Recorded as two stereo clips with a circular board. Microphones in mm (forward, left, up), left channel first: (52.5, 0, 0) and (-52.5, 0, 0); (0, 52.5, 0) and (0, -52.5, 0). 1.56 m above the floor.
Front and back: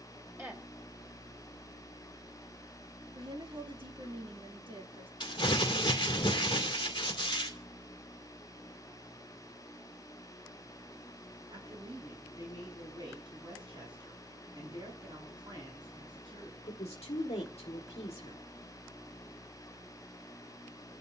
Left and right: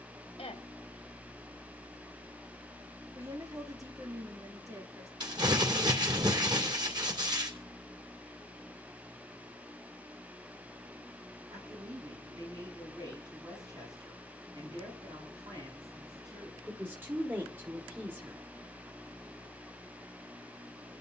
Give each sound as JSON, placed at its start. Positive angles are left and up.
{"t": 0.4, "sound": "a woman speaking", "azimuth_deg": 110, "distance_m": 2.5}
{"t": 3.1, "sound": "a woman speaking", "azimuth_deg": -145, "distance_m": 2.5}
{"t": 5.2, "sound": "crumpling", "azimuth_deg": -40, "distance_m": 2.5}
{"t": 11.5, "sound": "a woman speaking", "azimuth_deg": -140, "distance_m": 7.5}
{"t": 16.6, "sound": "a woman speaking", "azimuth_deg": -20, "distance_m": 1.5}